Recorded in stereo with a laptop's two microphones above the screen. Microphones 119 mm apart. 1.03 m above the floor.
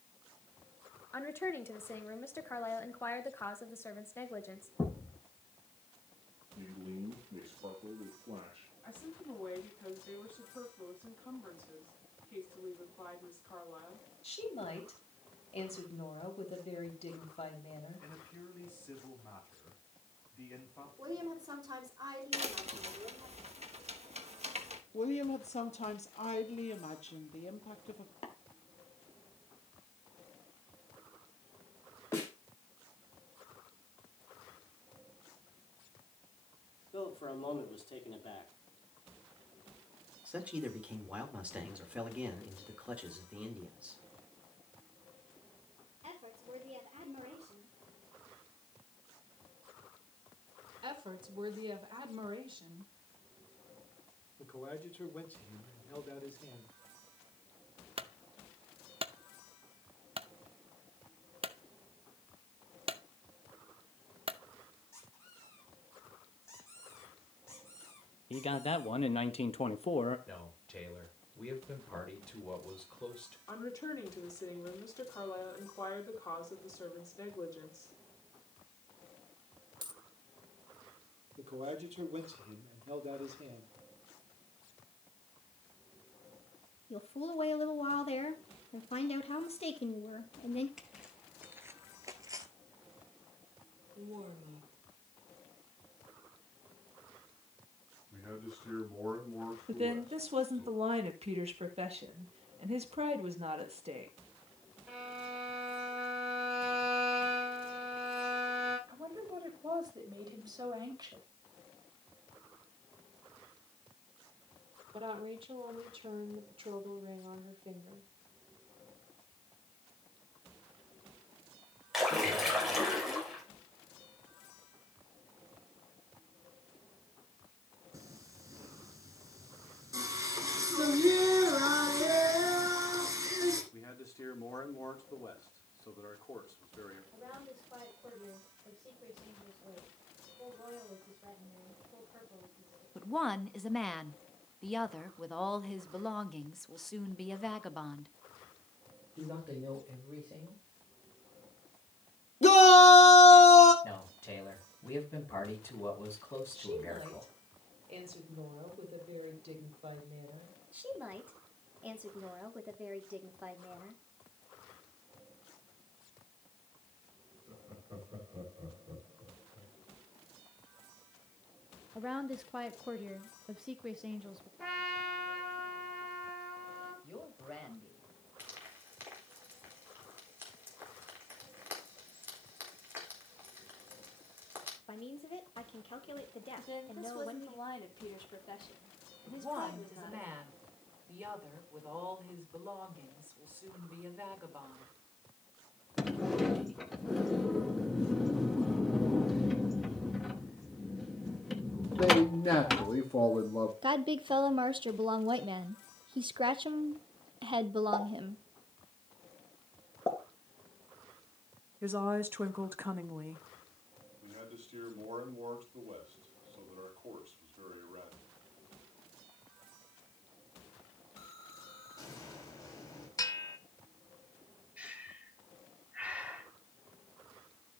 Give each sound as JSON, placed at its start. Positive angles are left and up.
{"t": 1.1, "sound": "a woman speaking", "side_deg": 20, "distance_m": 1.1}
{"t": 4.8, "sound": "a thud", "side_deg": 15, "distance_m": 6.5}
{"t": 6.5, "sound": "a man speaking", "side_deg": -50, "distance_m": 2.5}
{"t": 8.8, "sound": "a woman speaking", "side_deg": 15, "distance_m": 9.5}
{"t": 14.2, "sound": "a woman speaking", "side_deg": 65, "distance_m": 2.5}
{"t": 18.0, "sound": "a man speaking", "side_deg": 20, "distance_m": 8.0}
{"t": 21.0, "sound": "a woman speaking", "side_deg": -35, "distance_m": 4.5}
{"t": 22.3, "sound": "a crack", "side_deg": -70, "distance_m": 1.2}
{"t": 24.9, "sound": "a woman speaking", "side_deg": 80, "distance_m": 1.3}
{"t": 28.2, "sound": "tapping", "side_deg": 65, "distance_m": 1.4}
{"t": 32.1, "sound": "a snare drum", "side_deg": 25, "distance_m": 7.5}
{"t": 36.9, "sound": "a man speaking", "side_deg": 55, "distance_m": 3.0}
{"t": 40.2, "sound": "a man speaking", "side_deg": -10, "distance_m": 3.5}
{"t": 46.0, "sound": "a woman speaking", "side_deg": -70, "distance_m": 3.0}
{"t": 50.8, "sound": "a woman speaking", "side_deg": -45, "distance_m": 3.0}
{"t": 54.4, "sound": "a man speaking", "side_deg": 15, "distance_m": 2.5}
{"t": 58.0, "sound": "a clunk", "side_deg": -55, "distance_m": 0.5}
{"t": 64.9, "sound": "a squeak", "side_deg": 25, "distance_m": 8.0}
{"t": 68.3, "sound": "a man speaking", "side_deg": 65, "distance_m": 1.0}
{"t": 70.3, "sound": "a man speaking", "side_deg": 10, "distance_m": 5.0}
{"t": 73.5, "sound": "a woman speaking", "side_deg": 30, "distance_m": 2.5}
{"t": 79.8, "sound": "a dropped coin", "side_deg": -40, "distance_m": 0.9}
{"t": 81.4, "sound": "a man speaking", "side_deg": -75, "distance_m": 2.5}
{"t": 86.9, "sound": "a woman speaking", "side_deg": 65, "distance_m": 1.3}
{"t": 90.8, "sound": "footsteps", "side_deg": -5, "distance_m": 1.3}
{"t": 94.0, "sound": "a woman speaking", "side_deg": -80, "distance_m": 3.5}
{"t": 98.1, "sound": "a man speaking", "side_deg": 0, "distance_m": 5.5}
{"t": 99.7, "sound": "a woman speaking", "side_deg": -65, "distance_m": 1.8}
{"t": 104.9, "sound": "a violin", "side_deg": -5, "distance_m": 8.5}
{"t": 108.9, "sound": "a woman speaking", "side_deg": -35, "distance_m": 4.5}
{"t": 114.9, "sound": "a woman speaking", "side_deg": -55, "distance_m": 3.0}
{"t": 121.9, "sound": "a splash", "side_deg": -5, "distance_m": 5.5}
{"t": 127.9, "sound": "singing", "side_deg": -30, "distance_m": 2.0}
{"t": 133.7, "sound": "a man speaking", "side_deg": 30, "distance_m": 3.0}
{"t": 137.1, "sound": "a woman speaking", "side_deg": -10, "distance_m": 6.0}
{"t": 142.9, "sound": "a woman speaking", "side_deg": 0, "distance_m": 1.0}
{"t": 149.2, "sound": "a man speaking", "side_deg": -15, "distance_m": 4.0}
{"t": 152.4, "sound": "a shout", "side_deg": 80, "distance_m": 2.0}
{"t": 153.8, "sound": "a man speaking", "side_deg": 25, "distance_m": 6.0}
{"t": 156.5, "sound": "a woman speaking", "side_deg": -65, "distance_m": 4.0}
{"t": 160.7, "sound": "a woman speaking", "side_deg": -15, "distance_m": 2.5}
{"t": 167.5, "sound": "laughter", "side_deg": -35, "distance_m": 2.0}
{"t": 171.9, "sound": "a woman speaking", "side_deg": -5, "distance_m": 0.8}
{"t": 174.6, "sound": "a trumpet", "side_deg": 0, "distance_m": 7.0}
{"t": 177.0, "sound": "a man speaking", "side_deg": 10, "distance_m": 5.0}
{"t": 178.4, "sound": "frying", "side_deg": -20, "distance_m": 4.0}
{"t": 184.9, "sound": "a woman speaking", "side_deg": 55, "distance_m": 1.5}
{"t": 186.6, "sound": "a woman speaking", "side_deg": 40, "distance_m": 3.0}
{"t": 189.2, "sound": "a woman speaking", "side_deg": -15, "distance_m": 3.5}
{"t": 196.0, "sound": "a sliding door", "side_deg": 0, "distance_m": 1.0}
{"t": 202.0, "sound": "a man speaking", "side_deg": 30, "distance_m": 1.4}
{"t": 203.8, "sound": "a woman speaking", "side_deg": -45, "distance_m": 0.7}
{"t": 207.9, "sound": "a pop", "side_deg": 25, "distance_m": 1.7}
{"t": 211.8, "sound": "a woman speaking", "side_deg": -20, "distance_m": 1.2}
{"t": 214.2, "sound": "a man speaking", "side_deg": -85, "distance_m": 4.0}
{"t": 221.2, "sound": "an explosion", "side_deg": 30, "distance_m": 5.0}
{"t": 223.2, "sound": "a bell", "side_deg": 30, "distance_m": 1.0}
{"t": 224.8, "sound": "breathing", "side_deg": -15, "distance_m": 0.9}